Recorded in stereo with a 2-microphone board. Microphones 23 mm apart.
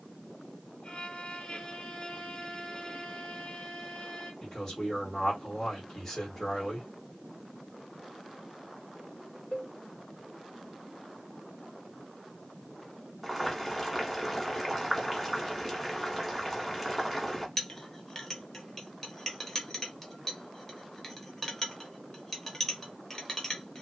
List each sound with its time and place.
0.8 s a violin: 55° left (ahead or behind), 1.3 m
4.4 s a man speaking: 25° left (ahead or behind), 1.7 m
9.5 s a cowbell: 45° left (ahead or behind), 1.4 m
13.2 s boiling: 5° left (ahead or behind), 1.1 m
17.6 s a clink: 20° left (ahead or behind), 0.8 m